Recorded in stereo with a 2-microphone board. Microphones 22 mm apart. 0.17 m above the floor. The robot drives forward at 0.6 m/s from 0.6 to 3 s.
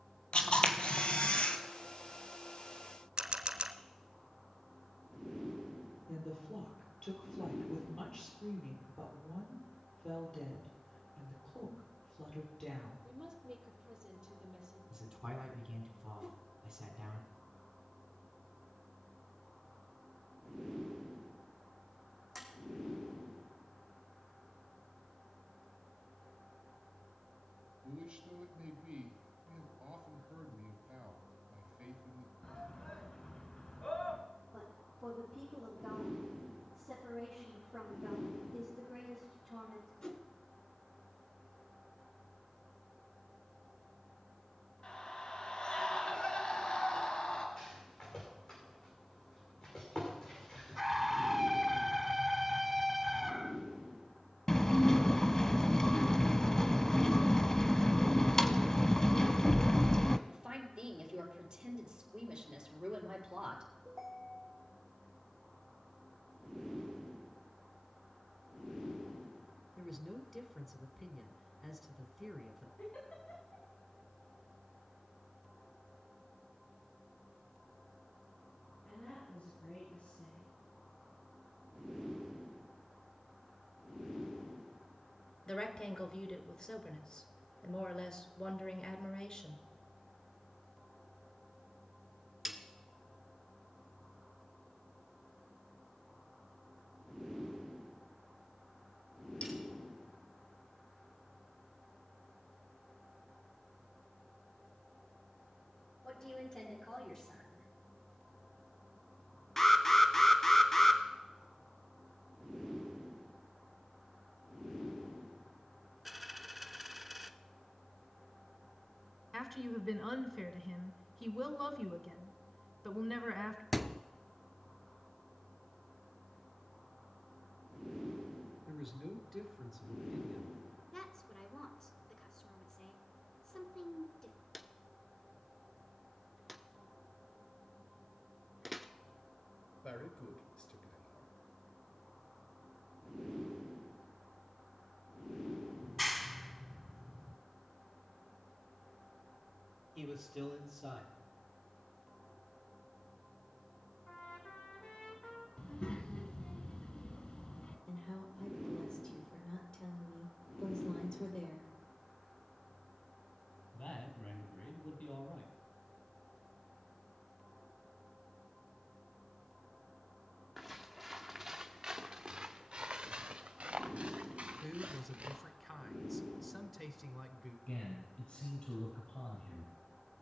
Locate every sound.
0.3 s a camera shutter: 55° left (ahead or behind), 1.3 m; by 1.6 s 75° left (ahead or behind), 1.1 m
3.2 s a camera shutter: 55° right (ahead or behind), 0.9 m
6.1 s a woman speaking: 25° left (ahead or behind), 4 m
13.0 s a woman speaking: 35° right (ahead or behind), 4 m
14.9 s a man speaking: 35° right (ahead or behind), 5 m
16.2 s a whoosh: 30° right (ahead or behind), 3 m
22.4 s tapping: centre (ahead or behind), 4 m
27.8 s a man speaking: 60° right (ahead or behind), 3 m
32.4 s a shout: 40° left (ahead or behind), 1.9 m
34.5 s a woman speaking: 5° left (ahead or behind), 5 m
40.0 s a whoosh: 35° left (ahead or behind), 1.9 m
44.8 s a scream: 50° left (ahead or behind), 1.9 m
47.6 s a rattle: 35° left (ahead or behind), 6.5 m
50.8 s a scream: 10° right (ahead or behind), 1.1 m
54.5 s dishes clattering: 25° left (ahead or behind), 0.7 m
60.3 s a woman speaking: 45° right (ahead or behind), 3.5 m
63.9 s a ringtone: 10° right (ahead or behind), 4 m
69.8 s a man speaking: 5° right (ahead or behind), 1.3 m
72.8 s a giggle: 70° left (ahead or behind), 4.5 m
78.8 s a woman speaking: 75° left (ahead or behind), 8 m
85.5 s a woman speaking: 35° left (ahead or behind), 2 m
92.5 s a snare drum: 10° right (ahead or behind), 1.6 m
99.4 s a snare drum: 70° left (ahead or behind), 3 m
106.0 s a woman speaking: 30° left (ahead or behind), 7.5 m
109.6 s an alarm: 20° left (ahead or behind), 1.6 m
116.0 s a dropped coin: 10° right (ahead or behind), 0.8 m
119.3 s a woman speaking: centre (ahead or behind), 1.0 m
123.7 s a thud: centre (ahead or behind), 0.6 m
128.7 s a man speaking: 5° right (ahead or behind), 3 m
130.9 s a woman speaking: 20° left (ahead or behind), 1.8 m
134.5 s a drawer: centre (ahead or behind), 0.8 m
139.8 s a man speaking: 45° left (ahead or behind), 2 m
145.8 s a clap: centre (ahead or behind), 0.9 m
149.9 s a man speaking: 5° right (ahead or behind), 3.5 m
154.1 s a trumpet: 55° left (ahead or behind), 1.8 m
155.6 s a child speaking: 50° left (ahead or behind), 1.4 m
157.9 s a woman speaking: 35° left (ahead or behind), 3.5 m
163.7 s a man speaking: 65° left (ahead or behind), 4 m
170.6 s footsteps: 5° right (ahead or behind), 1.8 m; by 175.4 s 80° right, 3 m
174.6 s a man speaking: centre (ahead or behind), 1.1 m
177.7 s a man speaking: 55° left (ahead or behind), 5 m